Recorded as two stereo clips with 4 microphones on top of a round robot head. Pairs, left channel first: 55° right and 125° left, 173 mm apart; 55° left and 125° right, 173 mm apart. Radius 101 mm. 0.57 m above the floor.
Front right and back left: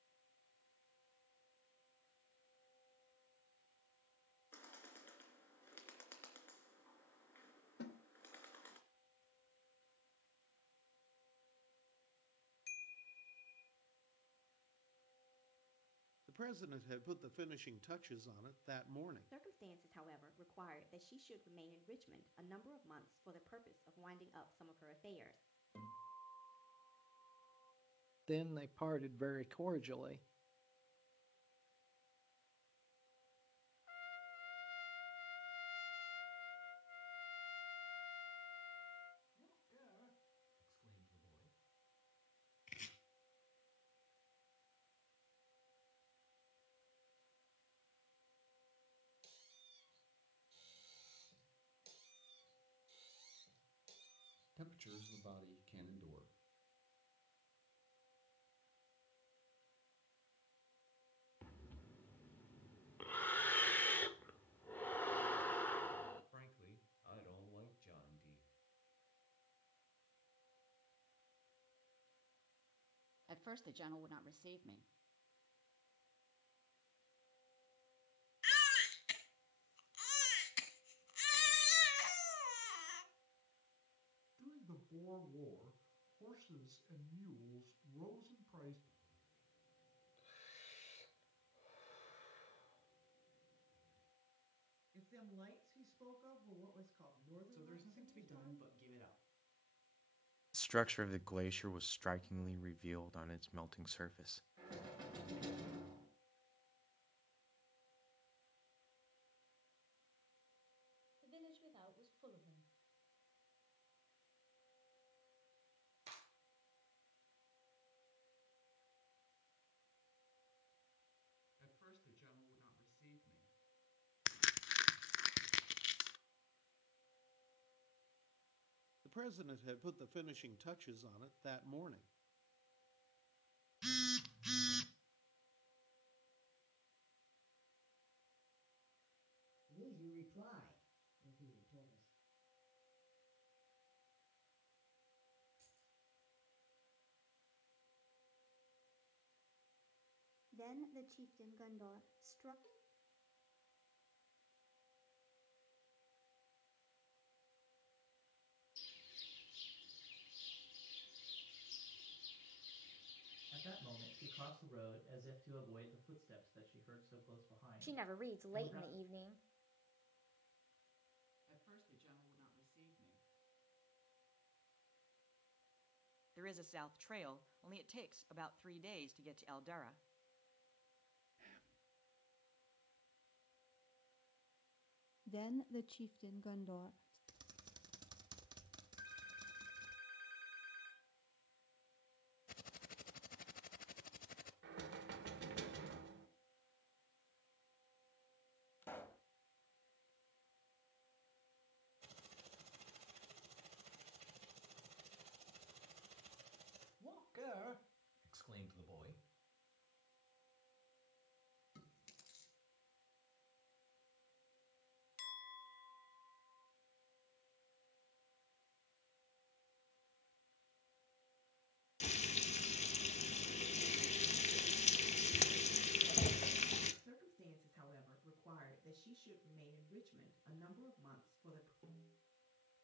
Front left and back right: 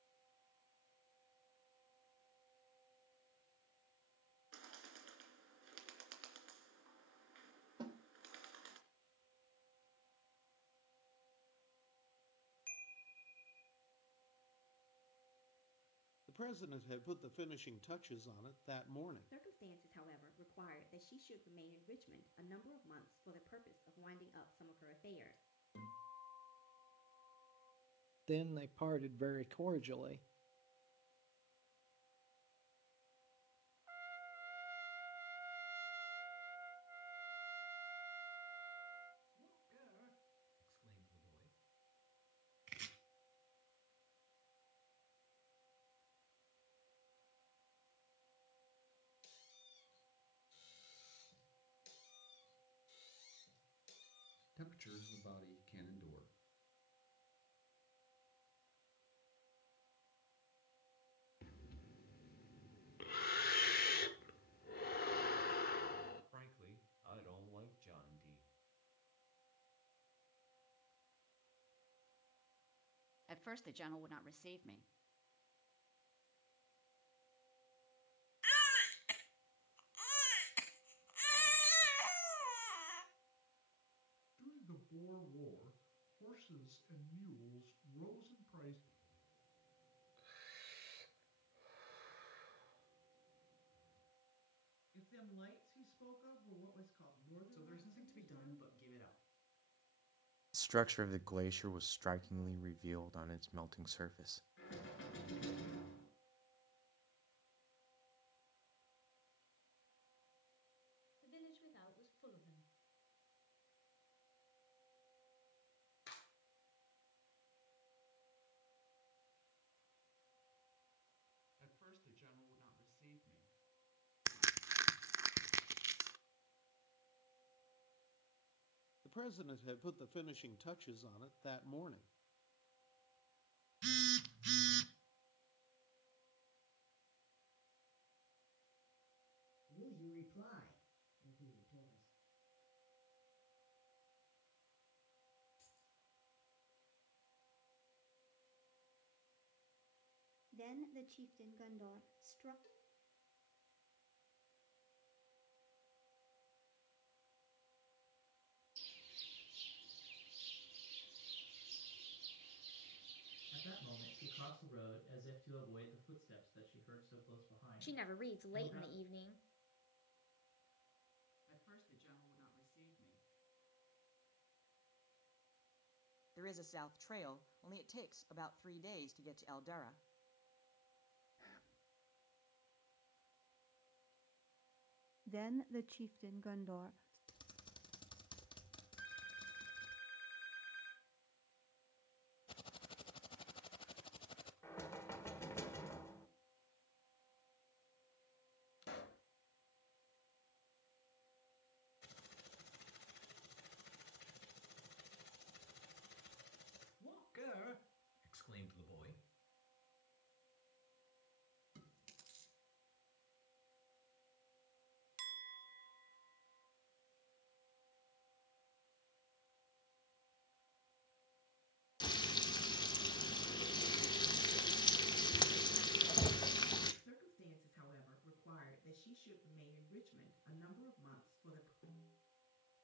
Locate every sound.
4.5 s a bird: 130° right, 3 m
7.8 s a snare drum: 65° right, 1.8 m
12.7 s a chime: 30° right, 1.7 m
16.3 s a man speaking: 100° left, 1.0 m
19.3 s a woman speaking: 35° left, 1.4 m
25.8 s a guitar: 30° left, 5 m
28.3 s a man speaking: 150° right, 0.7 m
33.9 s a trumpet: 50° right, 0.7 m
39.4 s a man speaking: 125° right, 5 m
42.7 s chopping: 100° right, 2.5 m
49.2 s a squeak: 70° left, 5.5 m
54.6 s a man speaking: 75° left, 3 m
61.4 s breathing: 25° left, 1.5 m
66.3 s a man speaking: 85° right, 3.5 m
73.3 s a woman speaking: 140° left, 1.2 m
78.4 s a baby crying: 25° right, 1.5 m
84.4 s a man speaking: 55° left, 6 m
88.9 s breathing: 100° right, 2.5 m
94.9 s a woman speaking: 55° left, 9 m
97.5 s a man speaking: 80° left, 5 m
100.5 s a man speaking: 135° right, 0.6 m
104.6 s knocking: 60° left, 8.5 m
111.2 s a woman speaking: 65° left, 3.5 m
116.1 s a clap: 70° left, 8 m
121.6 s a woman speaking: 80° right, 5.5 m
124.3 s a crack: 50° right, 0.6 m
129.1 s a man speaking: 95° left, 0.8 m
133.8 s a phone buzzing: 145° right, 1.0 m
139.7 s a man speaking: 75° left, 7.5 m
145.6 s keys jangling: 50° left, 7.5 m
150.5 s a woman speaking: 165° right, 2 m
152.6 s a cowbell: 25° left, 4 m
158.8 s a bird: 70° right, 4 m
163.5 s a man speaking: 55° left, 6.5 m
167.8 s a woman speaking: 55° left, 1.4 m
171.5 s a woman speaking: 65° left, 7 m
176.4 s a man speaking: 55° left, 1.0 m
181.4 s whispering: 115° left, 1.4 m
185.3 s a woman speaking: 60° right, 0.8 m
187.3 s typing on a keyboard: 85° left, 1.4 m
189.0 s a phone ringing: 55° left, 7 m
192.5 s typing on a keyboard: 10° right, 0.7 m
194.6 s knocking: 130° left, 1.4 m
198.8 s a pop: 25° left, 0.6 m
202.0 s typing on a keyboard: 75° left, 3 m
207.0 s a man speaking: 60° left, 3.5 m
211.8 s chewing: 85° right, 5.5 m
215.2 s a clink: 85° right, 2 m
222.0 s frying: 10° right, 1.5 m
227.0 s a woman speaking: 60° left, 8.5 m
231.8 s a snare drum: 70° left, 8.5 m